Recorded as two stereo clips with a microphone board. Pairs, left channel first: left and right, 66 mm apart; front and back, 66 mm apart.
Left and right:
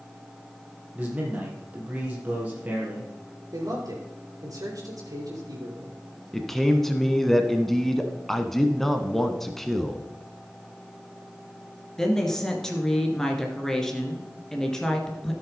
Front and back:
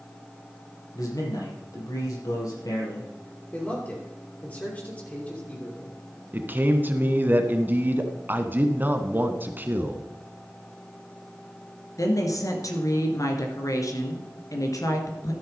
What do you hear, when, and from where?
0.9 s a man speaking: 20° right, 4 m
3.5 s a man speaking: 65° right, 3 m
6.3 s a man speaking: 175° left, 1.1 m
12.0 s a woman speaking: 10° left, 1.9 m